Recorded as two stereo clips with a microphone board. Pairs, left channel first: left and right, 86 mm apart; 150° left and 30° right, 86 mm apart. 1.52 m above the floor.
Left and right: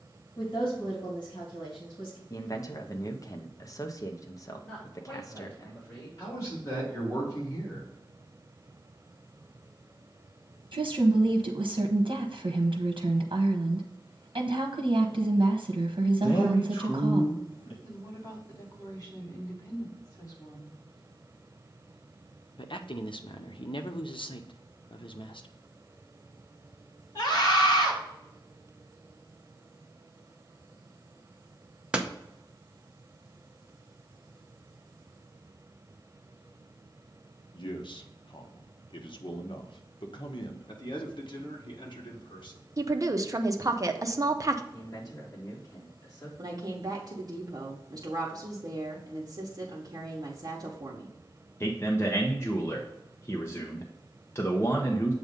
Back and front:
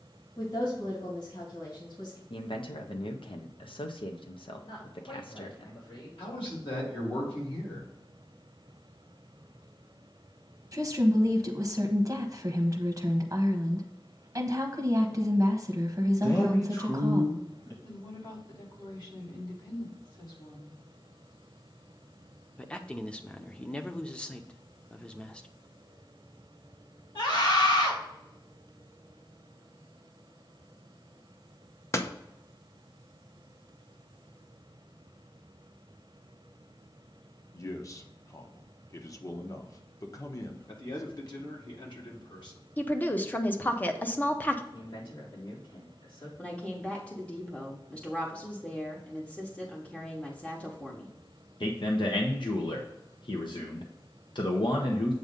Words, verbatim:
With those political miscalculations was the inventor of a nuke and associated himself with the caster. How is it that you're working here? Tristram believed it was certain death for him to return to Ireland, and how could he act as ambassador for his uncle on such a call? And what about the Declaration of Independence as one? By acting in this manner, he never loses sight of his master. Yes, Tom, it is well enough, but come in. At the end of the dinner, he entered in person. He produced from his pocket a small packet. The inventor of a nuke and when I came back to the depot, Mister Roberts was there and insisted on carrying my satchel for me. Take them to any jeweler, he resumed, to the one in whose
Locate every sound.
0.4 s a woman speaking: 115° left, 2.5 m
2.3 s a man speaking: 140° left, 0.8 m
4.7 s a man speaking: 150° left, 2.5 m
6.2 s a man speaking: 140° left, 3.5 m
10.7 s a woman speaking: 85° right, 0.8 m
16.2 s a man speaking: 105° left, 1.6 m
17.8 s a woman speaking: 135° left, 3 m
22.6 s a man speaking: 70° left, 0.7 m
27.1 s a scream: 130° left, 3.5 m
31.9 s a door slam: 170° right, 0.6 m
37.5 s a man speaking: 105° left, 0.9 m
40.7 s a man speaking: 120° left, 1.7 m
42.8 s a woman speaking: 140° right, 0.7 m
44.7 s a man speaking: 140° left, 2.5 m
46.4 s a woman speaking: 135° right, 1.0 m
51.6 s a man speaking: 145° left, 0.8 m